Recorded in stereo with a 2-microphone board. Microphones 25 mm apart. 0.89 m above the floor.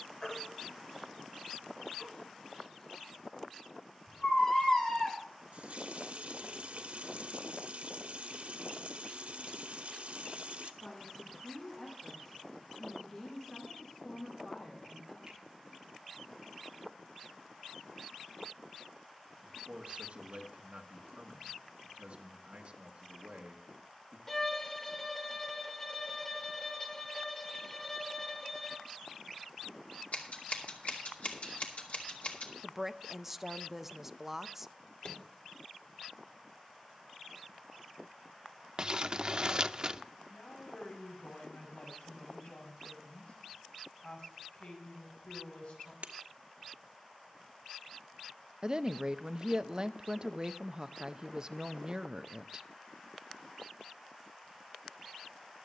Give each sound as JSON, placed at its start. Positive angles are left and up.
{"t": 0.2, "sound": "a baby crying", "side_deg": 25, "distance_m": 3.5}
{"t": 5.5, "sound": "a running tap", "side_deg": -60, "distance_m": 1.2}
{"t": 10.8, "sound": "a woman speaking", "side_deg": 20, "distance_m": 3.0}
{"t": 15.3, "sound": "a finger snap", "side_deg": -25, "distance_m": 8.0}
{"t": 19.4, "sound": "a man speaking", "side_deg": -55, "distance_m": 1.7}
{"t": 24.3, "sound": "a violin", "side_deg": 10, "distance_m": 1.2}
{"t": 30.1, "sound": "scissors", "side_deg": 70, "distance_m": 2.5}
{"t": 32.6, "sound": "a woman speaking", "side_deg": -15, "distance_m": 0.6}
{"t": 35.0, "sound": "a microwave", "side_deg": 55, "distance_m": 2.0}
{"t": 38.8, "sound": "crumpling", "side_deg": -30, "distance_m": 0.5}
{"t": 40.3, "sound": "a woman speaking", "side_deg": 65, "distance_m": 6.5}
{"t": 46.0, "sound": "breaking glass", "side_deg": -80, "distance_m": 1.2}
{"t": 48.6, "sound": "a woman speaking", "side_deg": -35, "distance_m": 0.5}